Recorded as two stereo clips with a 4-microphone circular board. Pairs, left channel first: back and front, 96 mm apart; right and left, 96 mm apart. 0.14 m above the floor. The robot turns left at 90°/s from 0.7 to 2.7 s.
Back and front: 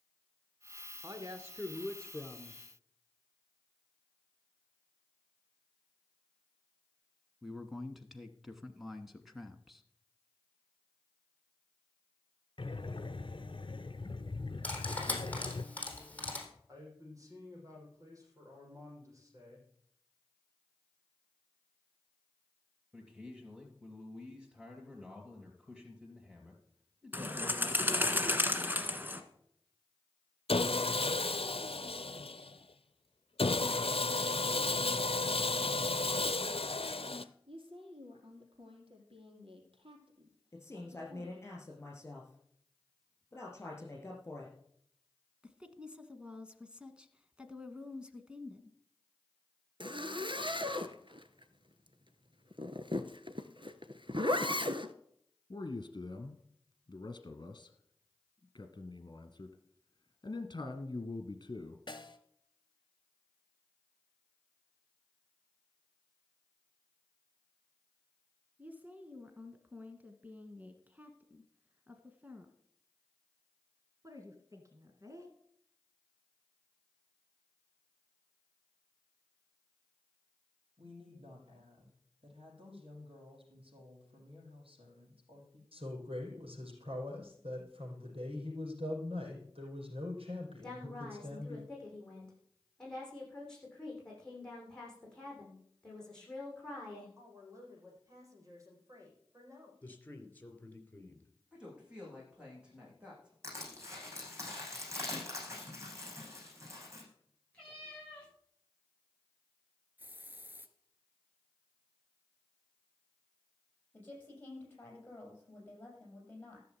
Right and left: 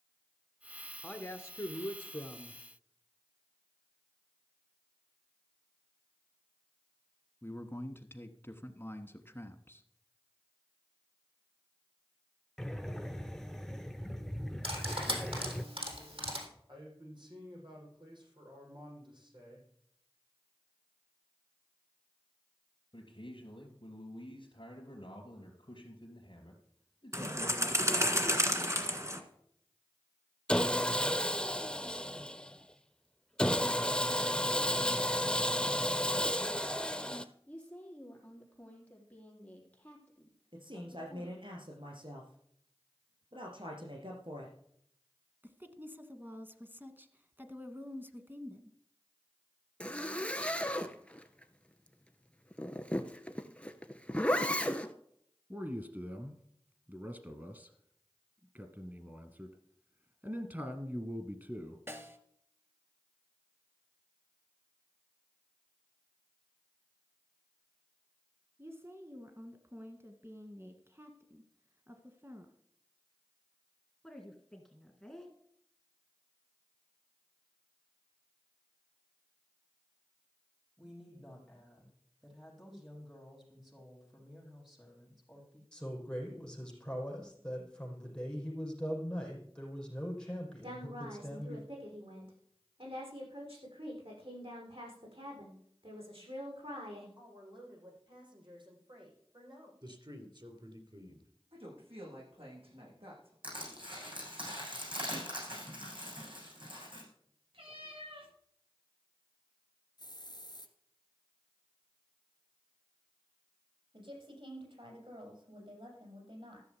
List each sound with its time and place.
1.0 s a woman speaking: 20° right, 1.1 m; by 2.6 s 160° right, 1.1 m
7.4 s a man speaking: 85° right, 1.1 m
12.6 s breathing: 175° right, 0.9 m
14.6 s cutlery clinking: 105° left, 3.5 m
16.7 s a man speaking: 55° left, 7 m
22.9 s a man speaking: 80° right, 2.5 m
27.1 s a bird: 55° left, 1.6 m
30.5 s sawing: 170° right, 0.8 m
37.5 s a woman speaking: 15° right, 4 m
40.5 s a man speaking: 115° left, 6.5 m
45.4 s a woman speaking: 65° left, 1.2 m
49.8 s a zipper: 15° right, 0.9 m
55.5 s a man speaking: 150° left, 1.7 m
61.9 s a snare drum: 150° left, 1.4 m
68.6 s a woman speaking: 55° left, 1.2 m
74.0 s a woman speaking: 10° right, 1.7 m
80.8 s a woman speaking: straight ahead, 6 m
85.7 s a man speaking: 10° right, 5.5 m
90.6 s a woman speaking: 95° left, 7.5 m
97.2 s a woman speaking: 55° left, 7 m
99.8 s a man speaking: 110° left, 3 m
101.5 s a woman speaking: 80° left, 7 m
103.4 s crushing: 60° left, 7.5 m
107.5 s a cat meowing: 100° left, 10 m
110.0 s a hiss: 65° right, 1.4 m
113.9 s a woman speaking: 110° left, 5.5 m